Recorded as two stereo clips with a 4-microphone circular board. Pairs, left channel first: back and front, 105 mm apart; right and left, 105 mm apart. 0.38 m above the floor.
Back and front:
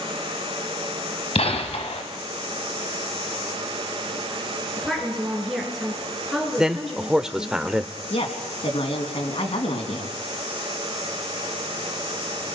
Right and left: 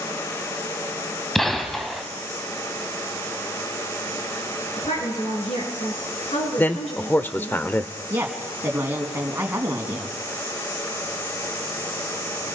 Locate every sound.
1.4 s a gunshot: 175° right, 2 m
4.8 s a woman speaking: 90° right, 6.5 m
6.6 s a man speaking: 70° right, 0.8 m
8.1 s a woman speaking: 160° left, 3 m